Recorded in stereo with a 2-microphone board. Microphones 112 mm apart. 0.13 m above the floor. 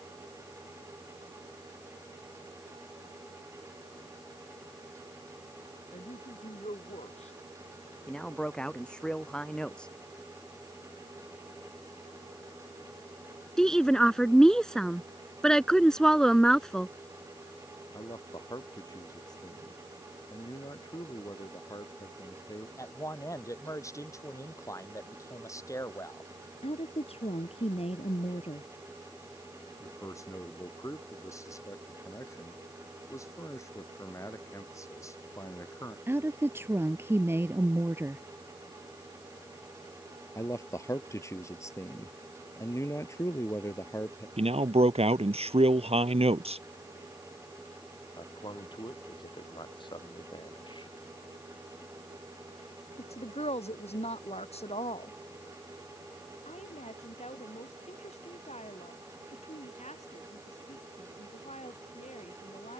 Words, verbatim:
He now broke out in shrill, high notes. He even offered me some, but I couldn't swallow a mouthful. I left the harp to choose its theme, and knew not truly whether the harp had been played. At one end, it merged into an incline that became a stairwell. Out of the trunk, he made a murder. The first notable proof of this suspected connection was furnished with dramatic emphasis by an occurrence. Out of the trunk, he made a mortar. I left the harp to choose its theme, and knew not truly whether the harp had... He now broke out in shrill, high notes. I clung to it as if it might suddenly vanish. But to the girls, it was not larks at all. I imagined out a most interesting dialogue between the asters of the sweet pea and the wild canaries in the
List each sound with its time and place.
5.9 s a woman speaking: 85° left
8.1 s a man speaking: 10° left (ahead or behind)
13.6 s a woman speaking: 5° left (ahead or behind)
17.9 s a man speaking: 35° left (ahead or behind)
22.8 s a man speaking: 30° left (ahead or behind)
26.6 s a woman speaking: 65° left (ahead or behind)
29.8 s a man speaking: 30° left (ahead or behind)
36.1 s a woman speaking: 20° right (ahead or behind)
40.4 s a man speaking: 25° left (ahead or behind)
44.4 s a man speaking: 65° right (ahead or behind)
48.2 s a man speaking: 45° left (ahead or behind)
53.0 s a woman speaking: 70° left (ahead or behind)
56.5 s a woman speaking: 80° left